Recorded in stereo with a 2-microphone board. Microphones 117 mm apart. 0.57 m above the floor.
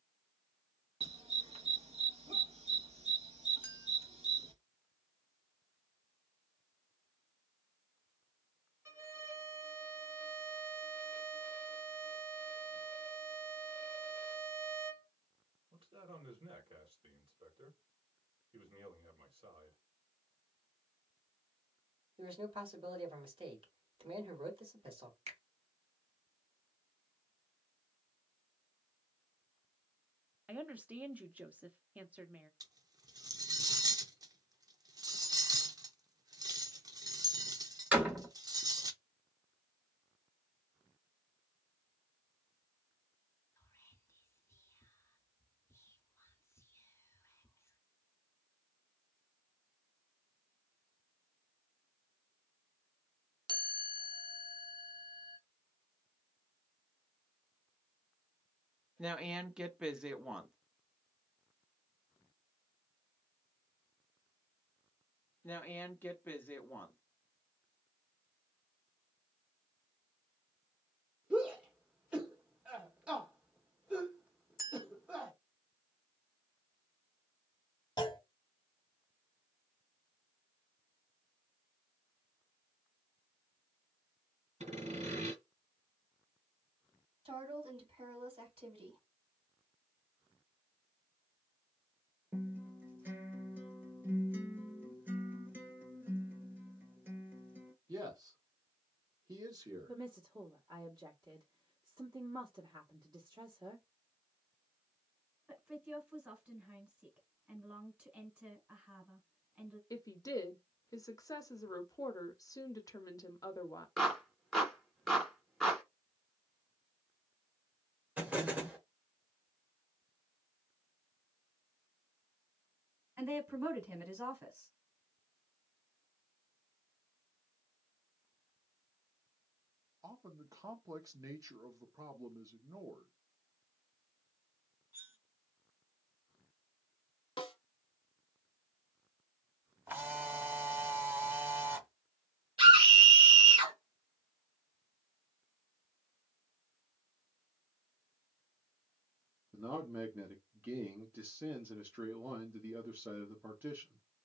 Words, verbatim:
What's that on his neck? Asked the inspector. He was kneeling at my side. There is no possibility of a mistake. The man who wrote this epistle. I understand you, Joseph, answered Mary. Now, Anne, get busy at once. Now, Anne, get busy at once. Startled into perilous activity. Yes, he is here. But Missus Toller, I objected. Something must have happened to distress her. But Frithiof was often homesick and longed to enter a harbour. And if he did, his success as a reporter soon determined him otherwise. And they have promoted him at his office. Often the complex nature of the problem is ignored. The non-magnetic gang descends in a straight line to the other side of the partition.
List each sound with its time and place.
1.0 s a dog barking: 60° right (ahead or behind), 1.3 m
3.6 s a clink: 15° left (ahead or behind), 0.8 m
8.8 s a violin: 20° right (ahead or behind), 2.0 m
15.7 s a man speaking: 50° right (ahead or behind), 1.8 m
22.2 s a man speaking: 50° right (ahead or behind), 1.9 m
25.3 s a finger snap: 75° right (ahead or behind), 1.4 m
30.5 s a woman speaking: 15° right (ahead or behind), 0.7 m
32.6 s cutlery clinking: 35° right (ahead or behind), 0.6 m
37.9 s a door slam: 15° right (ahead or behind), 1.7 m
43.6 s whispering: 20° left (ahead or behind), 0.8 m
53.5 s a chime: 40° right (ahead or behind), 0.5 m
59.0 s a woman speaking: 5° right (ahead or behind), 0.7 m
65.4 s a woman speaking: 15° left (ahead or behind), 0.8 m
71.3 s a shout: 10° right (ahead or behind), 1.2 m
74.6 s a clink: 30° right (ahead or behind), 1.3 m
78.0 s a clunk: 35° left (ahead or behind), 1.0 m
84.6 s sawing: 65° right (ahead or behind), 2.5 m
87.2 s a woman speaking: 55° right (ahead or behind), 2.5 m
92.3 s a guitar: 15° right (ahead or behind), 1.5 m
97.9 s a man speaking: 35° right (ahead or behind), 1.7 m
99.9 s a woman speaking: 35° right (ahead or behind), 1.1 m
105.5 s a woman speaking: 15° right (ahead or behind), 2 m
109.9 s a woman speaking: 30° left (ahead or behind), 0.8 m
114.0 s a clap: centre (ahead or behind), 1.6 m
118.2 s an explosion: 15° right (ahead or behind), 1.2 m
123.2 s a woman speaking: 25° right (ahead or behind), 1.6 m
130.0 s a man speaking: 30° right (ahead or behind), 0.8 m
134.9 s cutlery clinking: 15° right (ahead or behind), 0.6 m
137.4 s a snare drum: 45° left (ahead or behind), 0.8 m
139.9 s a camera shutter: 15° right (ahead or behind), 0.8 m
142.6 s a scream: 50° right (ahead or behind), 1.7 m
149.5 s a man speaking: 15° right (ahead or behind), 0.8 m